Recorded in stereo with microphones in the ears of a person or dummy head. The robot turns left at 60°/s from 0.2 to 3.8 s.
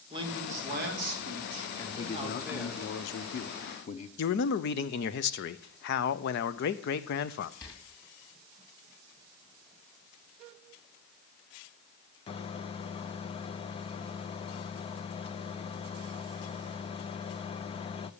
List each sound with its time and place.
0.1 s a man speaking: 30° right, 2.5 m; by 2.8 s 175° left, 2.5 m
1.8 s a man speaking: 165° left, 1.0 m; by 4.1 s 40° left, 1.0 m
4.2 s a man speaking: 65° left (ahead or behind), 0.7 m
7.6 s a door slam: 25° left (ahead or behind), 2.5 m
12.3 s a microwave: 30° left (ahead or behind), 0.6 m